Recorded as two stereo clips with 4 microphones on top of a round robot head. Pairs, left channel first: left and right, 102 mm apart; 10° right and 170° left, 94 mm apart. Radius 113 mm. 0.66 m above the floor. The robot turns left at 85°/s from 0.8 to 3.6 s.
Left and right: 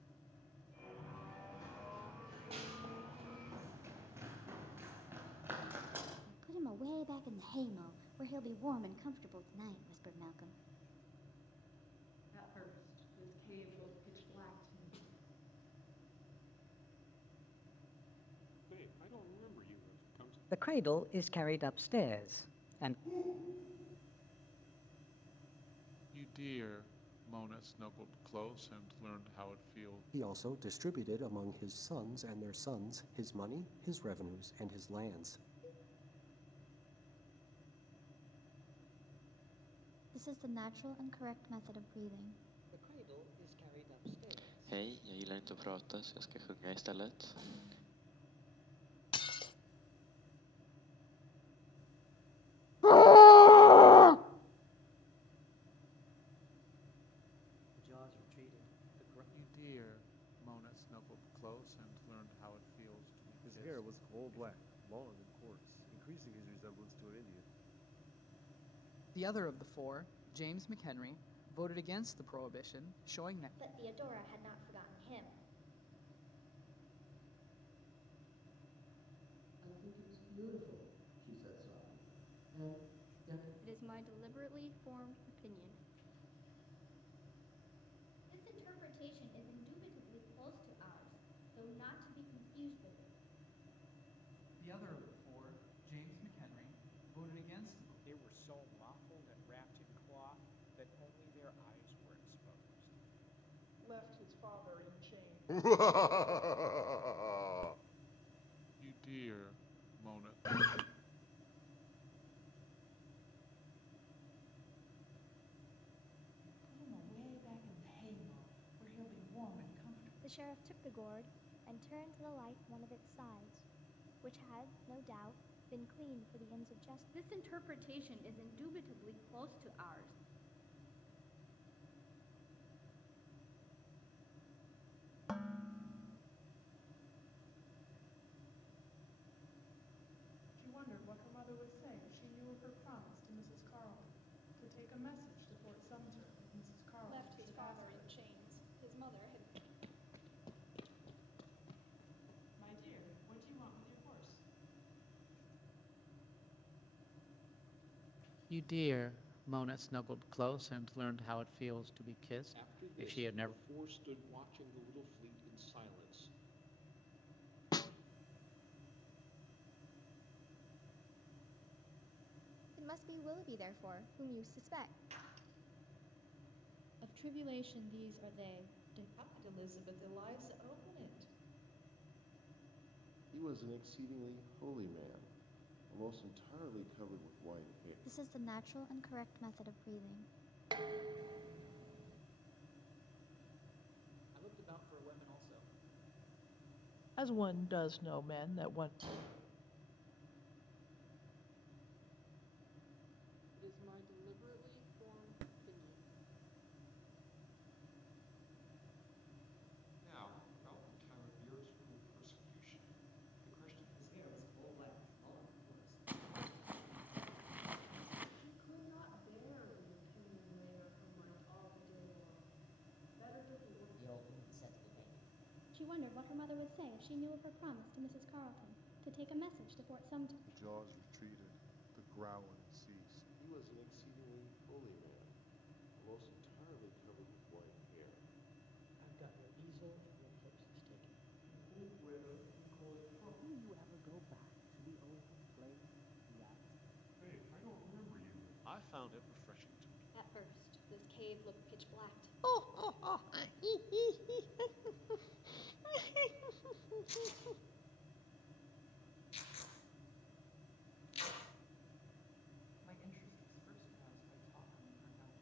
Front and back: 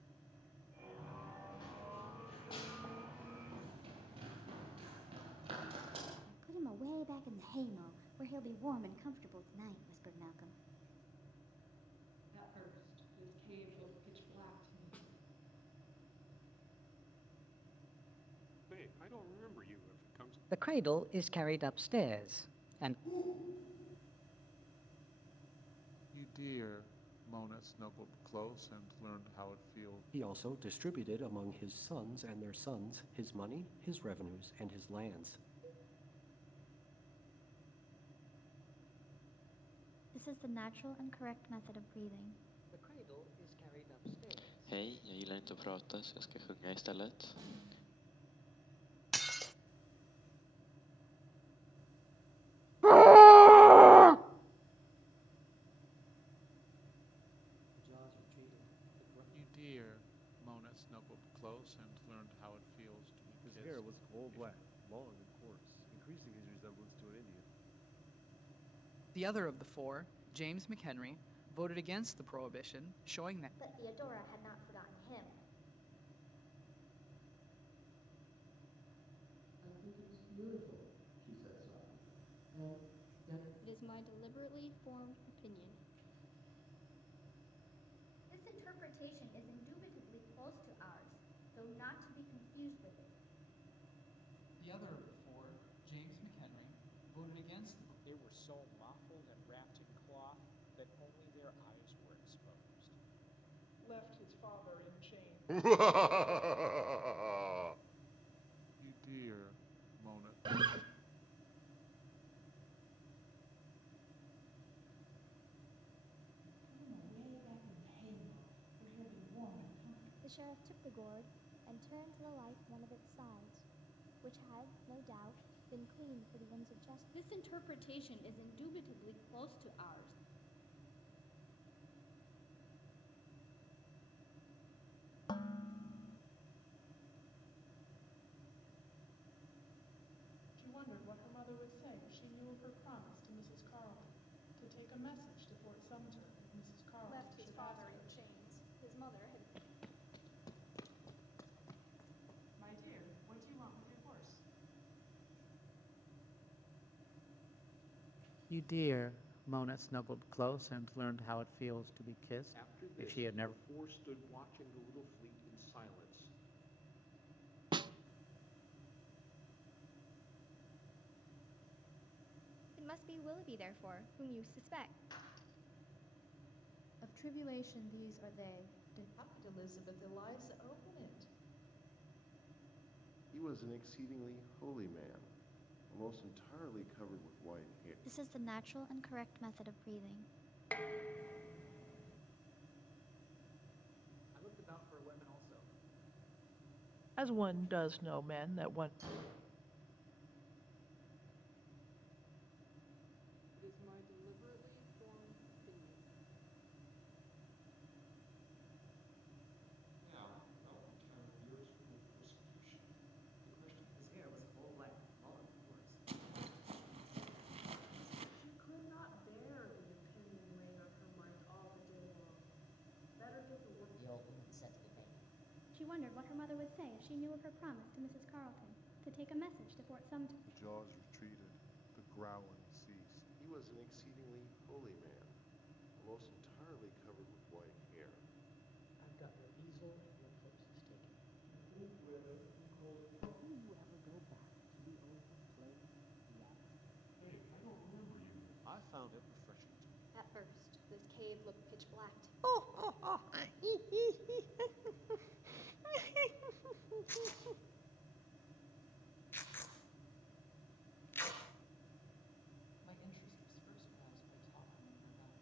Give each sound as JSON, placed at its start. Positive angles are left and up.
{"t": 1.0, "sound": "running footsteps", "azimuth_deg": 90, "distance_m": 4.5}
{"t": 6.3, "sound": "a woman speaking", "azimuth_deg": -135, "distance_m": 1.5}
{"t": 12.3, "sound": "a woman speaking", "azimuth_deg": 150, "distance_m": 10.0}
{"t": 14.9, "sound": "a snare drum", "azimuth_deg": 65, "distance_m": 8.5}
{"t": 18.7, "sound": "a man speaking", "azimuth_deg": 75, "distance_m": 2.0}
{"t": 20.5, "sound": "a man speaking", "azimuth_deg": 120, "distance_m": 0.6}
{"t": 23.1, "sound": "a shout", "azimuth_deg": 10, "distance_m": 2.5}
{"t": 26.1, "sound": "a man speaking", "azimuth_deg": 0, "distance_m": 0.9}
{"t": 30.1, "sound": "a man speaking", "azimuth_deg": -125, "distance_m": 1.0}
{"t": 35.6, "sound": "a cowbell", "azimuth_deg": 145, "distance_m": 3.0}
{"t": 40.1, "sound": "a woman speaking", "azimuth_deg": -75, "distance_m": 1.3}
{"t": 42.7, "sound": "a man speaking", "azimuth_deg": -90, "distance_m": 2.5}
{"t": 44.0, "sound": "singing", "azimuth_deg": -45, "distance_m": 0.5}
{"t": 47.4, "sound": "a snare drum", "azimuth_deg": -140, "distance_m": 5.0}
{"t": 49.1, "sound": "dishes clattering", "azimuth_deg": 80, "distance_m": 0.6}
{"t": 52.8, "sound": "a scream", "azimuth_deg": 95, "distance_m": 0.7}
{"t": 57.8, "sound": "a man speaking", "azimuth_deg": -175, "distance_m": 2.5}
{"t": 59.3, "sound": "a man speaking", "azimuth_deg": 95, "distance_m": 1.0}
{"t": 63.5, "sound": "a man speaking", "azimuth_deg": -135, "distance_m": 0.8}
{"t": 69.2, "sound": "a man speaking", "azimuth_deg": 85, "distance_m": 0.7}
{"t": 73.6, "sound": "a woman speaking", "azimuth_deg": -65, "distance_m": 3.0}
{"t": 79.6, "sound": "a man speaking", "azimuth_deg": -140, "distance_m": 9.0}
{"t": 83.6, "sound": "a woman speaking", "azimuth_deg": -15, "distance_m": 1.6}
{"t": 88.3, "sound": "a woman speaking", "azimuth_deg": 50, "distance_m": 4.5}
{"t": 94.6, "sound": "a man speaking", "azimuth_deg": 20, "distance_m": 4.5}
{"t": 98.0, "sound": "a man speaking", "azimuth_deg": 25, "distance_m": 1.5}
{"t": 103.8, "sound": "a woman speaking", "azimuth_deg": -40, "distance_m": 3.0}
{"t": 105.5, "sound": "laughter", "azimuth_deg": 95, "distance_m": 0.6}
{"t": 108.8, "sound": "a man speaking", "azimuth_deg": 180, "distance_m": 0.6}
{"t": 110.5, "sound": "a guitar", "azimuth_deg": 145, "distance_m": 0.5}
{"t": 116.4, "sound": "a woman speaking", "azimuth_deg": 175, "distance_m": 4.5}
{"t": 120.2, "sound": "a woman speaking", "azimuth_deg": -170, "distance_m": 0.9}
{"t": 127.1, "sound": "a woman speaking", "azimuth_deg": -15, "distance_m": 2.5}
{"t": 135.3, "sound": "dishes clattering", "azimuth_deg": -5, "distance_m": 0.6}
{"t": 140.6, "sound": "a woman speaking", "azimuth_deg": 25, "distance_m": 5.5}
{"t": 147.1, "sound": "a woman speaking", "azimuth_deg": -65, "distance_m": 3.0}
{"t": 149.6, "sound": "footsteps", "azimuth_deg": -110, "distance_m": 1.1}
{"t": 152.6, "sound": "a woman speaking", "azimuth_deg": 115, "distance_m": 6.5}
{"t": 158.5, "sound": "a man speaking", "azimuth_deg": -5, "distance_m": 0.5}
{"t": 162.5, "sound": "a man speaking", "azimuth_deg": -75, "distance_m": 2.5}
{"t": 167.7, "sound": "a snare drum", "azimuth_deg": 135, "distance_m": 0.8}
{"t": 172.8, "sound": "a woman speaking", "azimuth_deg": -120, "distance_m": 0.9}
{"t": 175.1, "sound": "breaking glass", "azimuth_deg": -65, "distance_m": 3.0}
{"t": 177.0, "sound": "a woman speaking", "azimuth_deg": -65, "distance_m": 1.3}
{"t": 179.2, "sound": "a woman speaking", "azimuth_deg": -60, "distance_m": 3.0}
{"t": 183.3, "sound": "a man speaking", "azimuth_deg": -90, "distance_m": 1.6}
{"t": 188.1, "sound": "a woman speaking", "azimuth_deg": 75, "distance_m": 0.8}
{"t": 190.7, "sound": "dishes clattering", "azimuth_deg": -80, "distance_m": 0.6}
{"t": 194.3, "sound": "a man speaking", "azimuth_deg": -120, "distance_m": 2.5}
{"t": 197.2, "sound": "a woman speaking", "azimuth_deg": 95, "distance_m": 0.6}
{"t": 199.0, "sound": "a gunshot", "azimuth_deg": -125, "distance_m": 7.5}
{"t": 203.6, "sound": "a woman speaking", "azimuth_deg": -135, "distance_m": 3.0}
{"t": 210.0, "sound": "a man speaking", "azimuth_deg": 175, "distance_m": 8.0}
{"t": 214.0, "sound": "a man speaking", "azimuth_deg": 105, "distance_m": 7.5}
{"t": 216.1, "sound": "a rattle", "azimuth_deg": -165, "distance_m": 2.0}
{"t": 218.4, "sound": "a woman speaking", "azimuth_deg": 45, "distance_m": 7.5}
{"t": 224.0, "sound": "a man speaking", "azimuth_deg": 40, "distance_m": 5.0}
{"t": 225.7, "sound": "a woman speaking", "azimuth_deg": -115, "distance_m": 1.9}
{"t": 230.5, "sound": "a man speaking", "azimuth_deg": -55, "distance_m": 0.8}
{"t": 233.4, "sound": "a man speaking", "azimuth_deg": 75, "distance_m": 2.5}
{"t": 239.0, "sound": "a man speaking", "azimuth_deg": -55, "distance_m": 3.5}
{"t": 241.5, "sound": "a woman speaking", "azimuth_deg": 165, "distance_m": 8.5}
{"t": 243.4, "sound": "a man speaking", "azimuth_deg": -145, "distance_m": 1.2}
{"t": 247.2, "sound": "a man speaking", "azimuth_deg": -5, "distance_m": 4.5}
{"t": 248.7, "sound": "a man speaking", "azimuth_deg": -170, "distance_m": 1.5}
{"t": 250.1, "sound": "a woman speaking", "azimuth_deg": 120, "distance_m": 3.0}
{"t": 252.4, "sound": "laughter", "azimuth_deg": 120, "distance_m": 0.8}
{"t": 257.1, "sound": "tearing paper", "azimuth_deg": 55, "distance_m": 4.0}
{"t": 262.8, "sound": "a woman speaking", "azimuth_deg": 15, "distance_m": 4.5}